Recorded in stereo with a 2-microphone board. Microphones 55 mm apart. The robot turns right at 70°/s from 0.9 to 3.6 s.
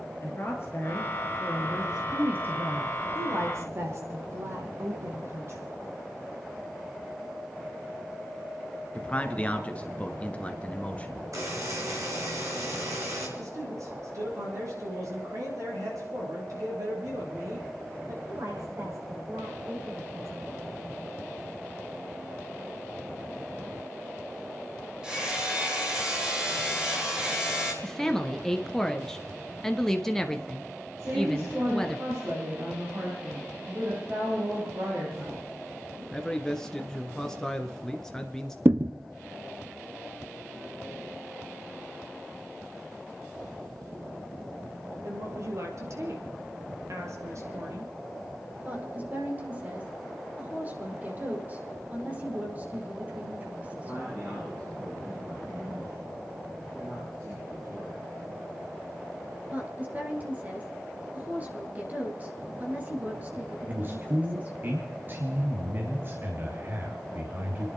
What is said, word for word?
The frog started wherever his ponies to go. He likes best the flat, open country. Deprived of the objects of both intellect and emotion. The students stood upon their stools and craned their heads forward to get a better view of me. He likes best the flat, open country. The family ate porridge and believed in everything, even the weather. Every vestige of hostile fleets had been... Then what would you like to take? Asked Miss Corning. But, as Barrington says, a horse won't get oats unless he works through the trading choices. But, as Barrington says, a horse won't get oats unless he works through the trading choices. eighteen minutes and a half behind you.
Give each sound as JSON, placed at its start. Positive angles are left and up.
{"t": 0.2, "sound": "a woman speaking", "azimuth_deg": 125, "distance_m": 2.0}
{"t": 3.1, "sound": "a woman speaking", "azimuth_deg": -90, "distance_m": 3.5}
{"t": 8.9, "sound": "a man speaking", "side_deg": 25, "distance_m": 1.6}
{"t": 11.3, "sound": "a buzzer", "side_deg": -70, "distance_m": 4.0}
{"t": 13.4, "sound": "a man speaking", "side_deg": -70, "distance_m": 5.0}
{"t": 18.2, "sound": "a woman speaking", "side_deg": -60, "distance_m": 7.0}
{"t": 25.0, "sound": "hammering", "side_deg": -15, "distance_m": 3.0}
{"t": 27.8, "sound": "a man speaking", "side_deg": 10, "distance_m": 1.3}
{"t": 31.0, "sound": "a woman speaking", "side_deg": -55, "distance_m": 7.5}
{"t": 36.1, "sound": "a man speaking", "side_deg": 10, "distance_m": 1.1}
{"t": 38.6, "sound": "a thud", "side_deg": -40, "distance_m": 0.6}
{"t": 45.0, "sound": "a woman speaking", "side_deg": -60, "distance_m": 2.5}
{"t": 48.6, "sound": "a woman speaking", "side_deg": -30, "distance_m": 5.5}
{"t": 53.7, "sound": "a man speaking", "side_deg": -40, "distance_m": 9.5}
{"t": 59.5, "sound": "a woman speaking", "side_deg": -30, "distance_m": 2.0}
{"t": 63.7, "sound": "a man speaking", "side_deg": -40, "distance_m": 2.5}